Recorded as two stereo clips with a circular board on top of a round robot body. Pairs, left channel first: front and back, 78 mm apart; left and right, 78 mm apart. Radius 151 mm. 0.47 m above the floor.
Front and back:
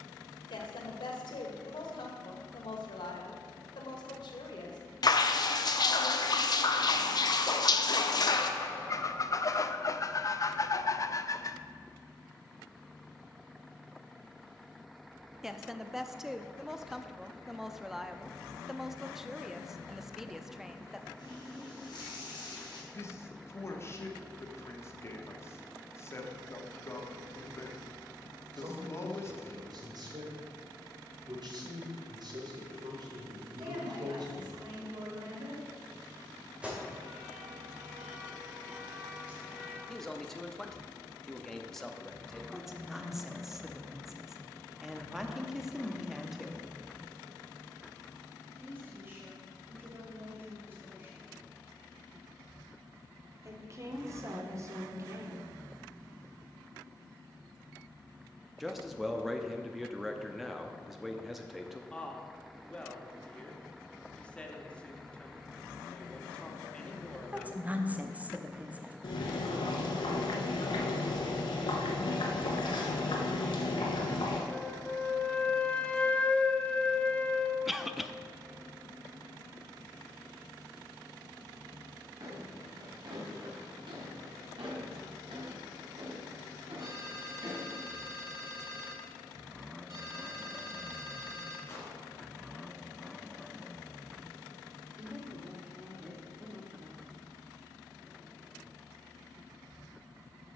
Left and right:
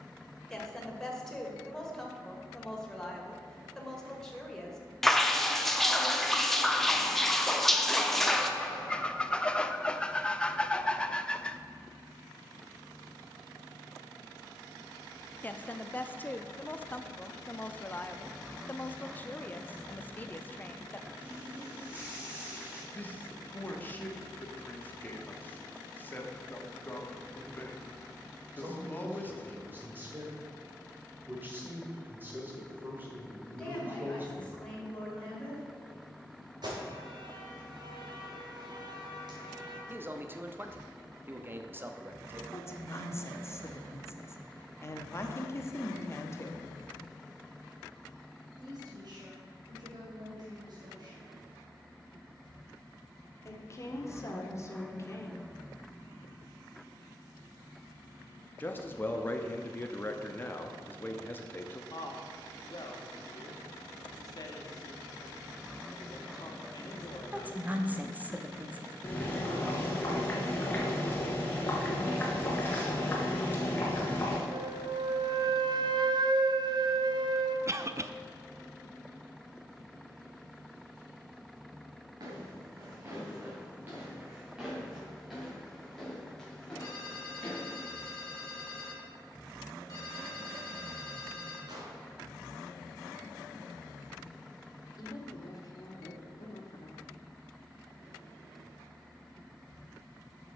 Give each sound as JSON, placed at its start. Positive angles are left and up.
{"t": 0.5, "sound": "a woman speaking", "azimuth_deg": 5, "distance_m": 2.0}
{"t": 5.0, "sound": "dripping", "azimuth_deg": 5, "distance_m": 0.9}
{"t": 8.6, "sound": "a squeak", "azimuth_deg": 15, "distance_m": 0.7}
{"t": 15.4, "sound": "a woman speaking", "azimuth_deg": 105, "distance_m": 0.8}
{"t": 21.2, "sound": "a running tap", "azimuth_deg": -20, "distance_m": 3.0}
{"t": 22.9, "sound": "a man speaking", "azimuth_deg": 35, "distance_m": 1.6}
{"t": 28.6, "sound": "a man speaking", "azimuth_deg": -155, "distance_m": 2.0}
{"t": 33.6, "sound": "a woman speaking", "azimuth_deg": 165, "distance_m": 2.5}
{"t": 36.6, "sound": "an alarm", "azimuth_deg": -105, "distance_m": 3.0}
{"t": 39.9, "sound": "a man speaking", "azimuth_deg": -80, "distance_m": 1.0}
{"t": 42.5, "sound": "a woman speaking", "azimuth_deg": 100, "distance_m": 1.3}
{"t": 48.6, "sound": "a woman speaking", "azimuth_deg": -120, "distance_m": 2.5}
{"t": 53.5, "sound": "a woman speaking", "azimuth_deg": 135, "distance_m": 1.7}
{"t": 58.6, "sound": "a man speaking", "azimuth_deg": 95, "distance_m": 0.9}
{"t": 61.9, "sound": "a woman speaking", "azimuth_deg": 75, "distance_m": 1.6}
{"t": 67.3, "sound": "a woman speaking", "azimuth_deg": -130, "distance_m": 1.1}
{"t": 69.0, "sound": "boiling", "azimuth_deg": 20, "distance_m": 1.3}
{"t": 74.5, "sound": "a flute", "azimuth_deg": -75, "distance_m": 0.7}
{"t": 77.7, "sound": "a cough", "azimuth_deg": -95, "distance_m": 0.8}
{"t": 82.2, "sound": "footsteps", "azimuth_deg": -135, "distance_m": 3.0}
{"t": 86.8, "sound": "a ringtone", "azimuth_deg": 135, "distance_m": 3.0}
{"t": 91.7, "sound": "an explosion", "azimuth_deg": -60, "distance_m": 2.5}
{"t": 95.0, "sound": "a woman speaking", "azimuth_deg": 115, "distance_m": 2.0}